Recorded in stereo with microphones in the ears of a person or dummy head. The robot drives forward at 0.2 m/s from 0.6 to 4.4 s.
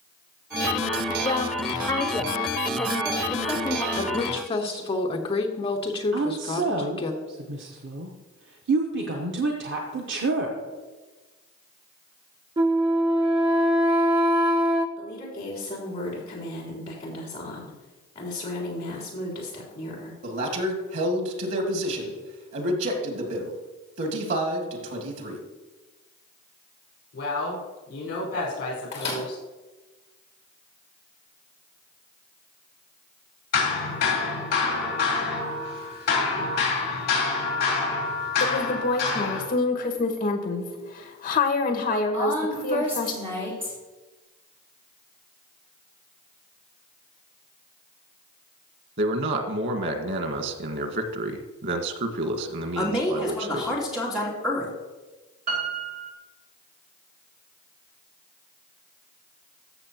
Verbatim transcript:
At which festival a great multitude and was gathered so, together, said Missus Lowe, you've begun to attack the church. The leader gave some word of command and beckoned us on, and the surrounding mass moved a step nearer. The latter held to their position and rejected the bill, thirty-five to twenty-three. Well, you know best, I suppose. Boy choir singing Christmas anthems. Higher and higher rose the clear fresh night. They were not more magnanimous in their victory than scrupulous in the means. A maid has one of the hardest jobs on earth.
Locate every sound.
1.2 s a woman speaking: 25° left (ahead or behind), 0.5 m; by 3.9 s 15° left (ahead or behind), 1.0 m
4.0 s a woman speaking: 30° left (ahead or behind), 1.0 m
6.1 s a woman speaking: 50° right (ahead or behind), 0.7 m
12.6 s a flute: 30° right (ahead or behind), 0.6 m
15.0 s a woman speaking: 30° left (ahead or behind), 3.5 m
20.2 s a man speaking: 80° right, 2.5 m
27.1 s a woman speaking: 60° left (ahead or behind), 5 m
28.9 s a microwave: 35° left (ahead or behind), 3 m
33.5 s hammering: 55° left (ahead or behind), 4 m
38.4 s a woman speaking: 45° left (ahead or behind), 1.6 m
42.1 s a woman speaking: 25° right (ahead or behind), 4 m
49.0 s a man speaking: 65° right (ahead or behind), 1.5 m
52.8 s a man speaking: centre (ahead or behind), 2.5 m
55.5 s a piano: 50° right (ahead or behind), 4 m